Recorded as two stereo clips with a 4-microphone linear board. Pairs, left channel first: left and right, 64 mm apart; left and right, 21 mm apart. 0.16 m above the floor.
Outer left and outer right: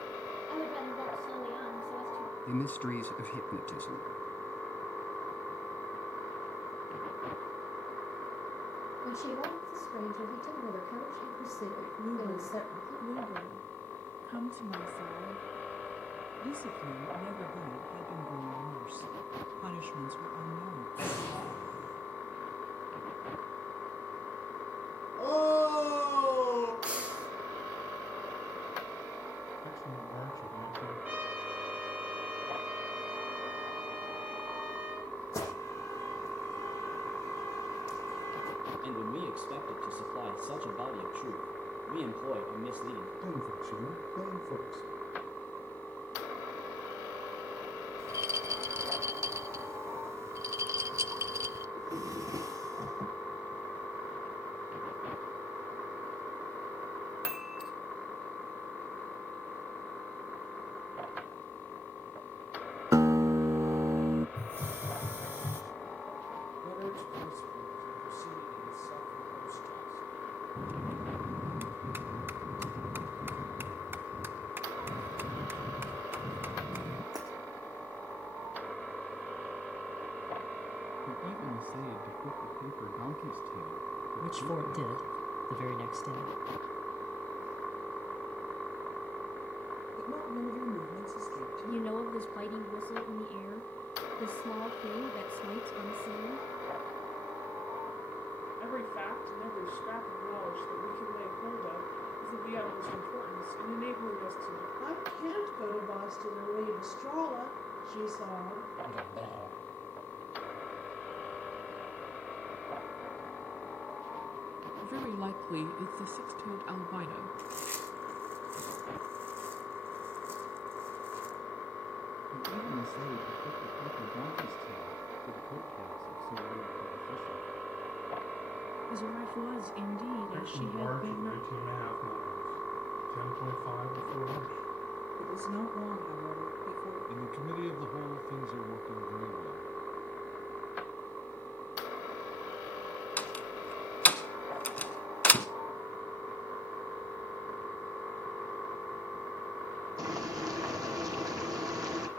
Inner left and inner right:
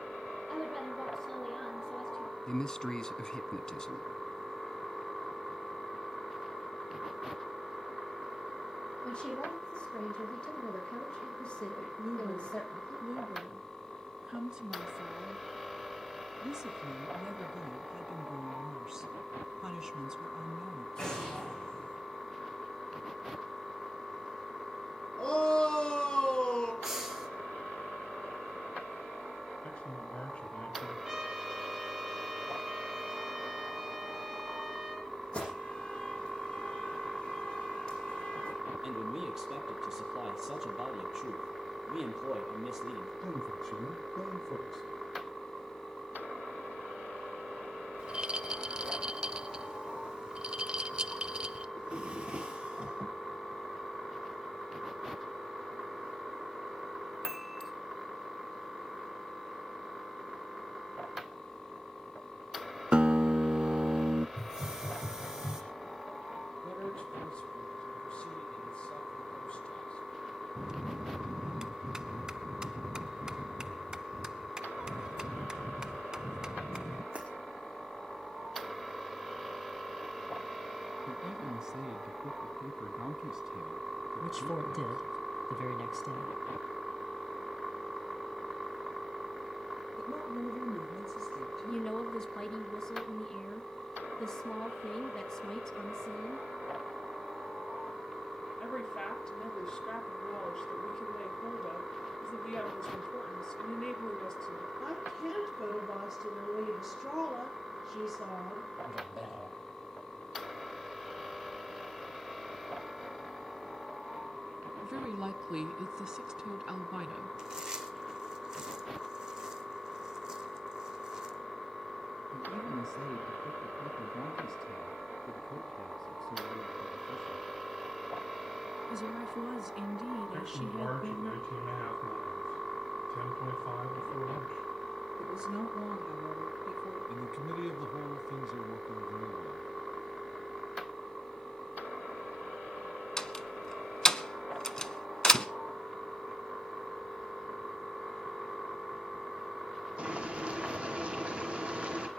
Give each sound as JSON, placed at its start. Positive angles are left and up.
{"t": 0.5, "sound": "a woman speaking", "side_deg": 5, "distance_m": 4.5}
{"t": 2.5, "sound": "a man speaking", "side_deg": 30, "distance_m": 1.2}
{"t": 9.0, "sound": "a woman speaking", "side_deg": 45, "distance_m": 7.0}
{"t": 12.0, "sound": "a woman speaking", "side_deg": -35, "distance_m": 2.0}
{"t": 16.4, "sound": "a woman speaking", "side_deg": -25, "distance_m": 1.7}
{"t": 21.0, "sound": "an explosion", "side_deg": 30, "distance_m": 6.5}
{"t": 25.2, "sound": "a shout", "side_deg": 35, "distance_m": 4.0}
{"t": 26.8, "sound": "a hiss", "side_deg": -20, "distance_m": 3.0}
{"t": 29.6, "sound": "a man speaking", "side_deg": 65, "distance_m": 3.5}
{"t": 31.0, "sound": "a trumpet", "side_deg": -25, "distance_m": 5.0}
{"t": 35.3, "sound": "an alarm", "side_deg": 45, "distance_m": 9.5}
{"t": 38.8, "sound": "a man speaking", "side_deg": -20, "distance_m": 4.5}
{"t": 43.2, "sound": "a man speaking", "side_deg": 5, "distance_m": 7.5}
{"t": 48.0, "sound": "a rattle", "side_deg": -45, "distance_m": 0.5}
{"t": 51.8, "sound": "a drawer", "side_deg": -60, "distance_m": 2.0}
{"t": 57.2, "sound": "a chime", "side_deg": -5, "distance_m": 0.8}
{"t": 62.9, "sound": "a guitar", "side_deg": -55, "distance_m": 0.8}
{"t": 64.4, "sound": "a hiss", "side_deg": -30, "distance_m": 7.5}
{"t": 66.6, "sound": "a man speaking", "side_deg": 45, "distance_m": 6.0}
{"t": 70.5, "sound": "a bell", "side_deg": -35, "distance_m": 0.8}
{"t": 77.1, "sound": "breaking glass", "side_deg": -75, "distance_m": 4.5}
{"t": 81.1, "sound": "a man speaking", "side_deg": -25, "distance_m": 1.5}
{"t": 84.2, "sound": "a man speaking", "side_deg": -5, "distance_m": 1.1}
{"t": 90.0, "sound": "a woman speaking", "side_deg": 0, "distance_m": 3.5}
{"t": 91.7, "sound": "a woman speaking", "side_deg": 20, "distance_m": 1.3}
{"t": 98.6, "sound": "a woman speaking", "side_deg": 25, "distance_m": 4.0}
{"t": 104.8, "sound": "a woman speaking", "side_deg": -10, "distance_m": 7.0}
{"t": 108.8, "sound": "a man speaking", "side_deg": -10, "distance_m": 5.0}
{"t": 114.8, "sound": "a woman speaking", "side_deg": -35, "distance_m": 1.3}
{"t": 117.4, "sound": "chewing", "side_deg": -35, "distance_m": 1.7}
{"t": 122.3, "sound": "a man speaking", "side_deg": 10, "distance_m": 3.5}
{"t": 128.9, "sound": "a woman speaking", "side_deg": -20, "distance_m": 1.5}
{"t": 130.3, "sound": "a man speaking", "side_deg": 30, "distance_m": 9.5}
{"t": 135.2, "sound": "a woman speaking", "side_deg": -40, "distance_m": 3.0}
{"t": 137.1, "sound": "a man speaking", "side_deg": -15, "distance_m": 1.3}
{"t": 143.2, "sound": "a door slam", "side_deg": 25, "distance_m": 0.8}
{"t": 150.0, "sound": "boiling", "side_deg": -75, "distance_m": 2.5}